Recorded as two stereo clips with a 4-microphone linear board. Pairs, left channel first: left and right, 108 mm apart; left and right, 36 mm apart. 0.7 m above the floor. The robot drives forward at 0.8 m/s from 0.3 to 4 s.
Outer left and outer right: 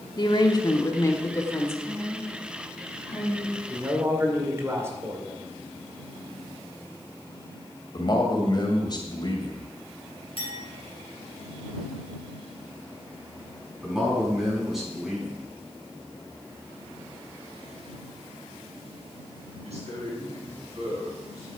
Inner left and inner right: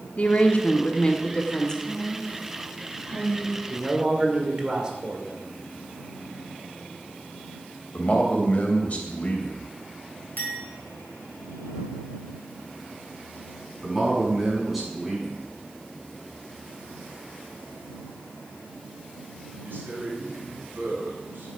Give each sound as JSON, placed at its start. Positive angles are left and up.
{"t": 0.2, "sound": "a woman speaking", "side_deg": 40, "distance_m": 1.2}
{"t": 1.9, "sound": "a woman speaking", "side_deg": 5, "distance_m": 6.5}
{"t": 3.7, "sound": "a man speaking", "side_deg": -25, "distance_m": 2.0}
{"t": 7.9, "sound": "a man speaking", "side_deg": 40, "distance_m": 2.5}
{"t": 10.4, "sound": "a clink", "side_deg": 55, "distance_m": 5.5}
{"t": 13.8, "sound": "a man speaking", "side_deg": -5, "distance_m": 6.5}
{"t": 19.6, "sound": "a man speaking", "side_deg": -70, "distance_m": 6.0}